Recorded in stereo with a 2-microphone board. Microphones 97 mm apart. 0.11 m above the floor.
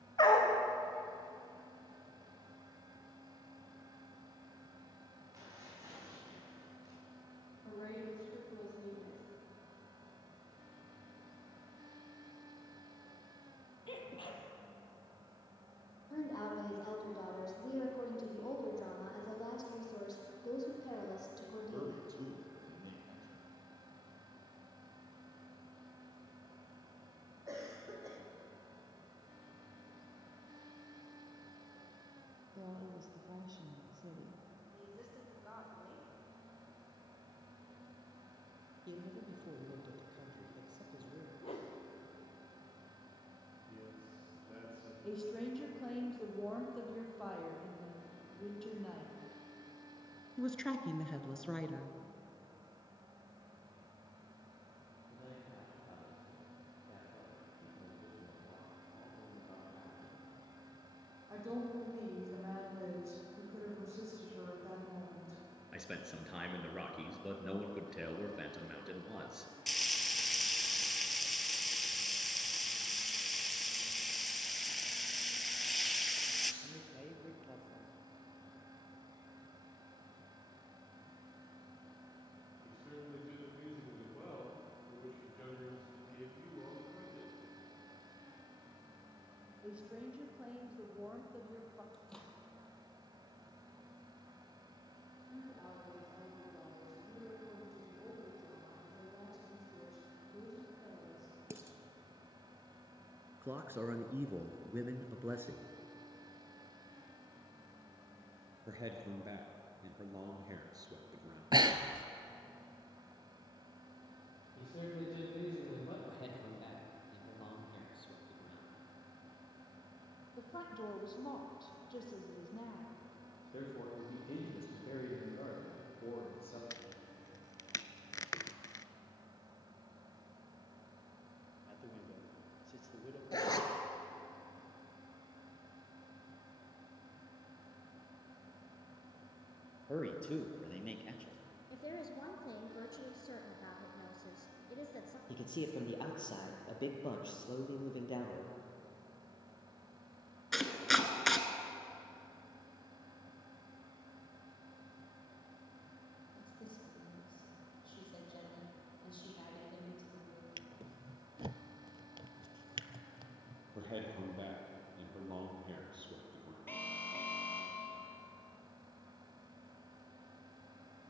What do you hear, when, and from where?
0.2 s a dog barking: 45° left (ahead or behind), 3.5 m
5.3 s tearing paper: 35° right (ahead or behind), 10 m
7.6 s a woman speaking: 50° left (ahead or behind), 8.5 m
13.9 s a sneeze: 55° left (ahead or behind), 3.5 m
16.1 s a woman speaking: 40° left (ahead or behind), 5 m
21.7 s a man speaking: 40° right (ahead or behind), 3.5 m
27.5 s a cough: 35° right (ahead or behind), 5 m
32.5 s a woman speaking: 45° right (ahead or behind), 2.5 m
34.7 s a woman speaking: 10° right (ahead or behind), 5 m
38.9 s a man speaking: 45° right (ahead or behind), 3 m
41.4 s a whoosh: 85° left, 3 m
43.7 s a man speaking: 20° right (ahead or behind), 7.5 m
45.0 s a woman speaking: 5° left (ahead or behind), 4 m
50.4 s a woman speaking: 5° left (ahead or behind), 1.3 m
55.1 s a man speaking: 30° left (ahead or behind), 3.5 m
61.3 s a woman speaking: 30° right (ahead or behind), 7 m
65.7 s a man speaking: 5° right (ahead or behind), 2 m
69.7 s frying: centre (ahead or behind), 1.0 m
76.6 s a man speaking: 10° left (ahead or behind), 2.5 m
82.6 s a man speaking: 10° left (ahead or behind), 8.5 m
89.6 s a woman speaking: 10° right (ahead or behind), 3.5 m
91.9 s a microwave: 10° left (ahead or behind), 3 m
95.3 s a woman speaking: 5° right (ahead or behind), 5 m
101.5 s dishes clattering: 30° right (ahead or behind), 1.5 m
103.4 s a man speaking: 25° right (ahead or behind), 1.3 m
108.7 s a man speaking: 40° right (ahead or behind), 1.9 m
111.5 s breathing: 50° right (ahead or behind), 1.0 m
114.5 s a man speaking: 60° left (ahead or behind), 6.5 m
116.1 s a man speaking: 60° left (ahead or behind), 4 m
120.4 s a woman speaking: 50° left (ahead or behind), 3.5 m
123.5 s a man speaking: 80° left, 5.5 m
126.7 s a crack: 35° left (ahead or behind), 0.6 m
131.7 s a man speaking: 5° left (ahead or behind), 3 m
133.3 s a zipper: 45° left (ahead or behind), 1.8 m
139.9 s a man speaking: 15° left (ahead or behind), 2 m
141.7 s a woman speaking: 45° left (ahead or behind), 1.7 m
145.3 s a man speaking: 50° left (ahead or behind), 2.5 m
150.5 s chopping: centre (ahead or behind), 1.4 m
156.3 s a woman speaking: 60° left (ahead or behind), 5.5 m
160.6 s a drawer: 60° right (ahead or behind), 0.5 m
163.8 s a man speaking: 55° right (ahead or behind), 3.5 m
166.7 s an alarm: 20° left (ahead or behind), 2 m